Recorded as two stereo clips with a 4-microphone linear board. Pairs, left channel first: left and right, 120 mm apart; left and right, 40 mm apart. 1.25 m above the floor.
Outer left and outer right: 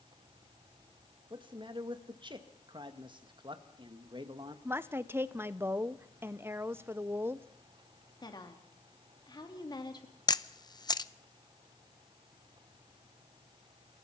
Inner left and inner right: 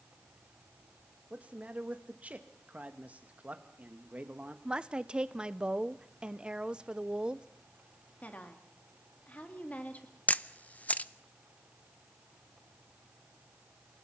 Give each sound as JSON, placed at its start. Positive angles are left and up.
{"t": 1.3, "sound": "a man speaking", "side_deg": -40, "distance_m": 1.6}
{"t": 4.7, "sound": "a woman speaking", "side_deg": -20, "distance_m": 0.7}
{"t": 8.2, "sound": "a woman speaking", "side_deg": 35, "distance_m": 2.5}
{"t": 10.3, "sound": "a camera shutter", "side_deg": 35, "distance_m": 0.5}